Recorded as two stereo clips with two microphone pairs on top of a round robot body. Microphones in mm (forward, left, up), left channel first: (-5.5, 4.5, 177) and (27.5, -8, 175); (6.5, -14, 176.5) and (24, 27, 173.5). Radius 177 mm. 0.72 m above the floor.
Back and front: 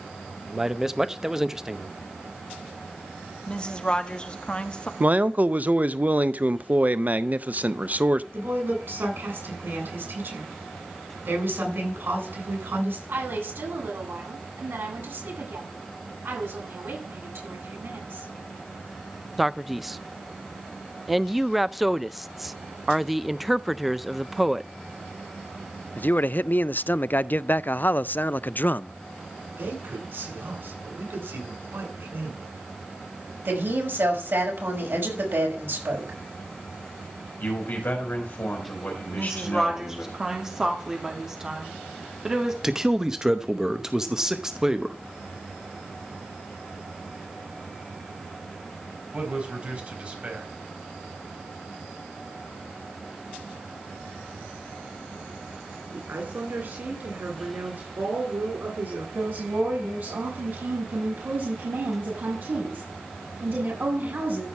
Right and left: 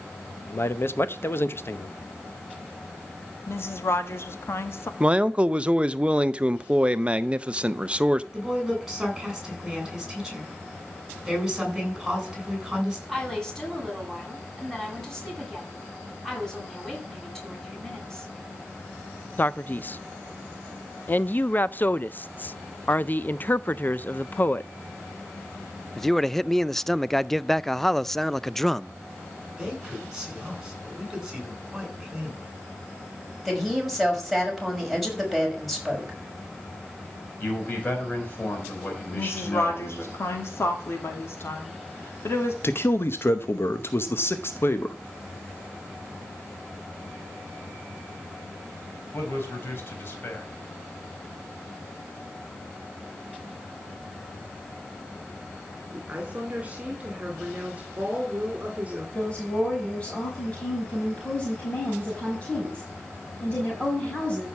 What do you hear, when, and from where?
0.5 s a man speaking: 90° right, 1.1 m
3.5 s a woman speaking: 135° right, 1.7 m
5.0 s a man speaking: 10° left, 0.7 m
8.3 s a woman speaking: 15° right, 8 m
13.1 s a woman speaking: 30° right, 8.5 m
19.4 s a man speaking: 95° right, 0.6 m
26.0 s a man speaking: 160° left, 0.5 m
29.6 s a man speaking: 15° right, 8 m
33.5 s a woman speaking: 25° right, 6 m
37.4 s a man speaking: 170° right, 4.5 m
39.1 s a woman speaking: 90° right, 2.5 m
42.6 s a man speaking: 90° right, 1.2 m
49.1 s a man speaking: 75° right, 4.5 m
55.9 s a woman speaking: 10° left, 3.5 m
59.1 s a woman speaking: 50° right, 5 m